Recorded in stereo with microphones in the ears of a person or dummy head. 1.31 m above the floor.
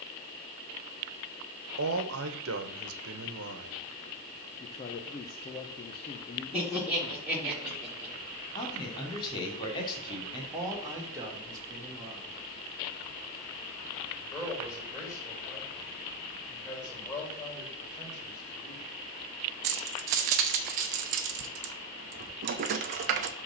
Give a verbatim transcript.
All I've done has been in line. You try at least to walk through the street. How can it undertake or execute an all I've done has been in line? The girl was a graceful woman. He had some well-founded pretensions to beauty.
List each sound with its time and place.
1.8 s a man speaking: 70° right (ahead or behind), 1.3 m
4.6 s a man speaking: 25° left (ahead or behind), 0.9 m
6.5 s laughter: 5° right (ahead or behind), 4.5 m
8.6 s a man speaking: 25° left (ahead or behind), 3 m
10.5 s a man speaking: 20° right (ahead or behind), 3 m
14.2 s a man speaking: 15° left (ahead or behind), 6 m
19.6 s keys jangling: 40° right (ahead or behind), 0.7 m